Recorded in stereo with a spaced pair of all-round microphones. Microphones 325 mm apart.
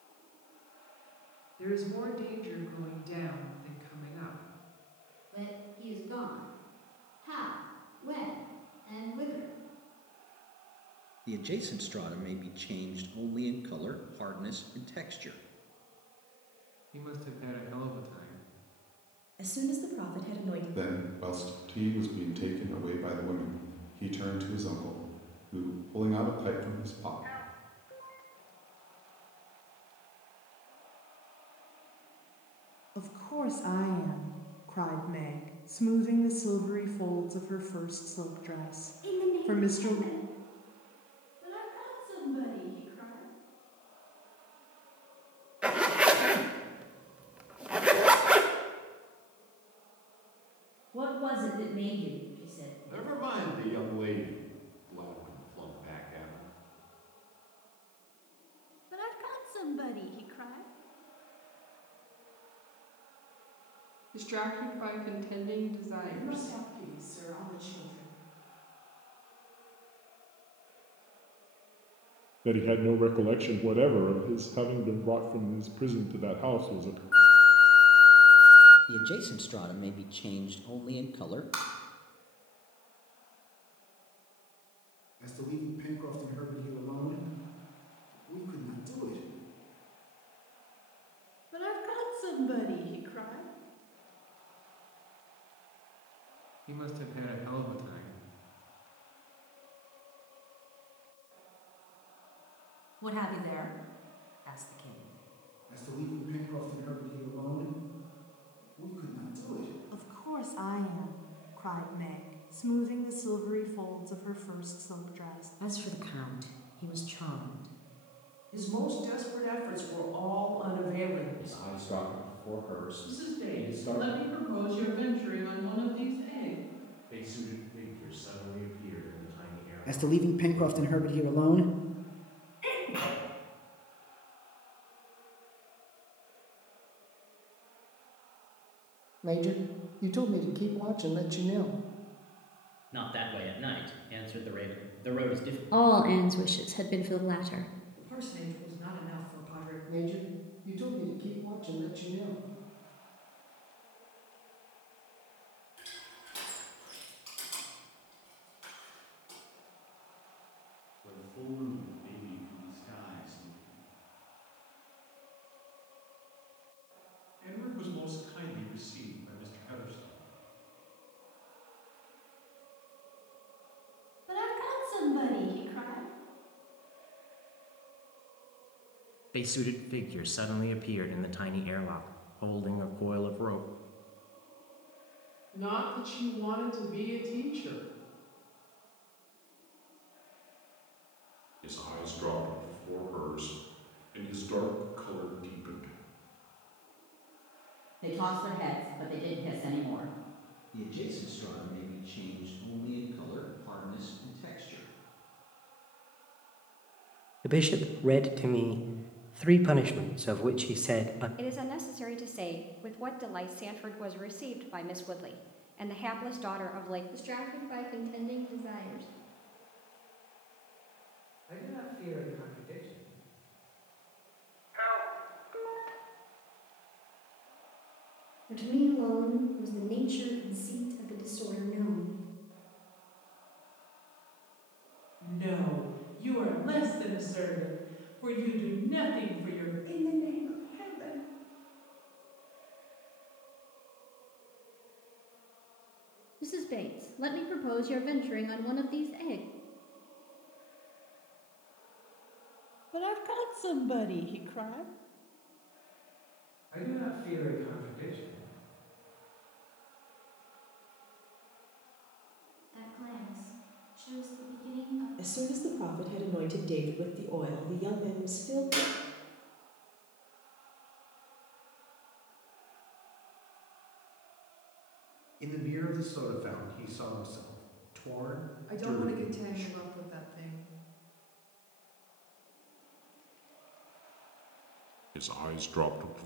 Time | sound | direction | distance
1.6 | a woman speaking | 55° left (ahead or behind) | 2.0 m
5.3 | a woman speaking | 55° right (ahead or behind) | 3 m
11.3 | a man speaking | 35° right (ahead or behind) | 0.8 m
16.9 | a man speaking | 55° right (ahead or behind) | 1.2 m
19.4 | a woman speaking | 35° right (ahead or behind) | 1.5 m
20.8 | a man speaking | 20° right (ahead or behind) | 1.8 m
27.2 | a man speaking | 35° left (ahead or behind) | 0.9 m
33.0 | a woman speaking | 30° left (ahead or behind) | 1.0 m
39.0 | a woman speaking | 60° left (ahead or behind) | 2 m
41.4 | a woman speaking | 40° right (ahead or behind) | 3.5 m
45.6 | a zipper | 5° right (ahead or behind) | 0.7 m
50.9 | a woman speaking | 20° right (ahead or behind) | 2.0 m
52.9 | a man speaking | 75° right (ahead or behind) | 2 m
58.9 | a woman speaking | 50° left (ahead or behind) | 0.7 m
64.1 | a woman speaking | 65° right (ahead or behind) | 1.6 m
66.1 | a woman speaking | 35° right (ahead or behind) | 3.5 m
72.5 | a man speaking | 20° right (ahead or behind) | 0.6 m
77.1 | a flute | 50° left (ahead or behind) | 0.5 m
78.9 | a man speaking | 15° left (ahead or behind) | 0.6 m
81.5 | tapping | 80° right | 2.5 m
85.2 | a man speaking | 65° left (ahead or behind) | 2.5 m
91.5 | a woman speaking | 40° left (ahead or behind) | 1.6 m
96.7 | a man speaking | 55° right (ahead or behind) | 1.3 m
103.0 | a woman speaking | 70° left (ahead or behind) | 1.3 m
105.7 | a man speaking | 55° left (ahead or behind) | 3.5 m
109.9 | a woman speaking | 75° left (ahead or behind) | 1.1 m
115.6 | a woman speaking | 55° left (ahead or behind) | 1.1 m
118.5 | a woman speaking | 80° right | 2.5 m
121.4 | a man speaking | 20° left (ahead or behind) | 1.4 m
123.0 | a woman speaking | 45° right (ahead or behind) | 5 m
127.1 | a man speaking | 15° right (ahead or behind) | 3 m
129.9 | a man speaking | 25° left (ahead or behind) | 0.7 m
132.6 | a sneeze | 65° left (ahead or behind) | 2 m
139.2 | a man speaking | 10° right (ahead or behind) | 1.1 m
142.9 | a man speaking | 30° right (ahead or behind) | 1.5 m
145.7 | a woman speaking | 30° left (ahead or behind) | 0.7 m
148.0 | a man speaking | 35° right (ahead or behind) | 2.5 m
149.9 | a man speaking | 60° right (ahead or behind) | 2 m
155.8 | crushing | 65° left (ahead or behind) | 4.5 m
161.0 | a man speaking | 50° left (ahead or behind) | 2.5 m
167.4 | a man speaking | 80° right | 2.5 m
174.3 | a woman speaking | 70° right (ahead or behind) | 2.5 m
179.3 | a man speaking | 50° left (ahead or behind) | 0.6 m
185.5 | a woman speaking | 25° left (ahead or behind) | 4 m
191.6 | a man speaking | 60° right (ahead or behind) | 2.5 m
198.0 | a woman speaking | 75° right (ahead or behind) | 1.5 m
200.7 | a man speaking | 60° left (ahead or behind) | 1.4 m
207.4 | a man speaking | 5° right (ahead or behind) | 0.7 m
211.4 | a woman speaking | 5° right (ahead or behind) | 1.0 m
217.1 | a woman speaking | 30° right (ahead or behind) | 1.8 m
221.5 | a man speaking | 5° right (ahead or behind) | 4.5 m
224.7 | a man speaking | 55° right (ahead or behind) | 1.6 m
228.5 | a woman speaking | 25° left (ahead or behind) | 3 m
235.2 | a woman speaking | 80° left | 3.5 m
239.8 | a woman speaking | 10° left (ahead or behind) | 3.5 m
246.4 | a woman speaking | 25° left (ahead or behind) | 0.6 m
252.9 | a woman speaking | 20° left (ahead or behind) | 0.6 m
256.7 | a man speaking | 85° left | 3.5 m
262.7 | a woman speaking | 70° right (ahead or behind) | 3 m
265.2 | a woman speaking | 25° right (ahead or behind) | 1.2 m
268.7 | a clap | 85° right | 3.5 m
275.4 | a man speaking | 60° right (ahead or behind) | 1.9 m
278.7 | a woman speaking | 45° right (ahead or behind) | 1.6 m
285.1 | a man speaking | 60° right (ahead or behind) | 0.6 m